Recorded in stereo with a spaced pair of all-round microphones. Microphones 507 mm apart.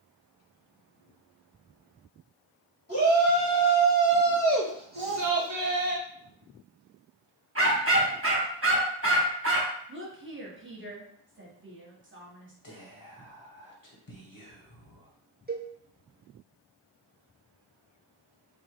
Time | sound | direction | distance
2.9 | a shout | 30° left (ahead or behind) | 2 m
5.0 | a child speaking | 80° right | 1.0 m
7.5 | a dog barking | 25° right (ahead or behind) | 0.8 m
9.9 | a woman speaking | 25° right (ahead or behind) | 1.2 m
12.6 | whispering | 40° left (ahead or behind) | 0.8 m
15.5 | a cowbell | 20° right (ahead or behind) | 0.6 m